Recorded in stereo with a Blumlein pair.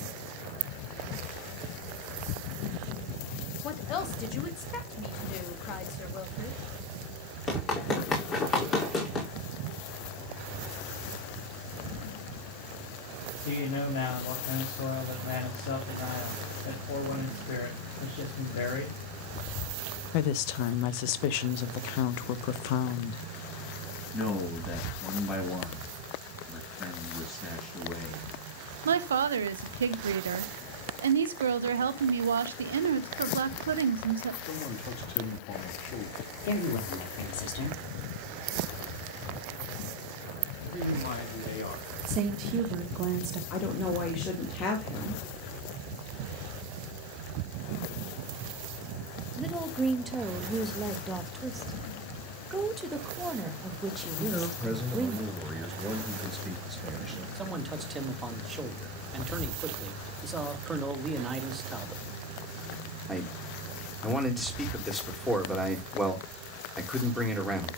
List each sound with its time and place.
3.6 s a woman speaking: 35° left, 3 m
7.5 s running footsteps: 25° left, 7.5 m
13.4 s a man speaking: 55° left, 3.5 m
20.1 s a woman speaking: 45° left, 1.1 m
24.1 s a man speaking: 15° left, 6.5 m
28.9 s a woman speaking: 65° right, 1.2 m
34.4 s a man speaking: 40° left, 2 m
36.5 s a woman speaking: 55° left, 3 m
40.6 s a man speaking: 65° left, 7 m
42.1 s a woman speaking: 35° right, 1.7 m
43.5 s a woman speaking: 35° left, 2.5 m
49.4 s a woman speaking: 10° right, 2.5 m
54.2 s a man speaking: 10° right, 5 m
57.4 s a man speaking: 15° right, 2.5 m
63.1 s a man speaking: 5° left, 3 m